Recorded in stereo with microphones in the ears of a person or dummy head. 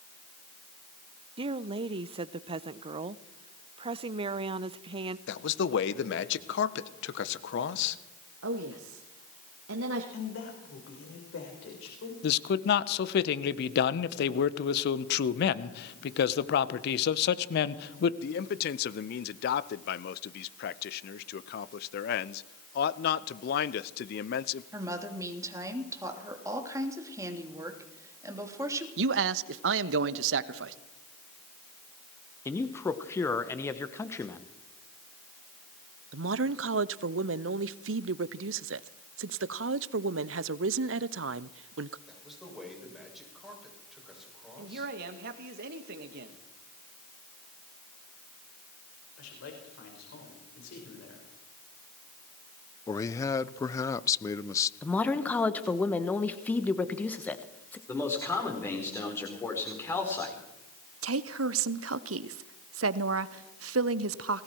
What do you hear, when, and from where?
1.4 s a woman speaking: 35° right (ahead or behind), 0.7 m
5.3 s a man speaking: 70° left (ahead or behind), 1.3 m
8.4 s a woman speaking: 90° right, 2 m
10.1 s a woman speaking: 70° left (ahead or behind), 4.5 m
12.2 s a man speaking: 70° left (ahead or behind), 0.9 m
18.2 s a man speaking: 60° left (ahead or behind), 0.7 m
24.7 s a woman speaking: 15° right (ahead or behind), 3 m
29.0 s a man speaking: 75° right (ahead or behind), 1.1 m
32.5 s a man speaking: 15° left (ahead or behind), 1.0 m
36.1 s a woman speaking: 65° right (ahead or behind), 0.6 m
42.1 s a man speaking: centre (ahead or behind), 7 m
44.6 s a man speaking: 60° right (ahead or behind), 1.9 m
49.2 s a man speaking: 75° left (ahead or behind), 5.5 m
52.9 s a man speaking: 20° left (ahead or behind), 0.8 m
54.8 s a woman speaking: 10° left (ahead or behind), 1.2 m
57.9 s a man speaking: 15° left (ahead or behind), 4 m
61.0 s a woman speaking: 75° right (ahead or behind), 0.8 m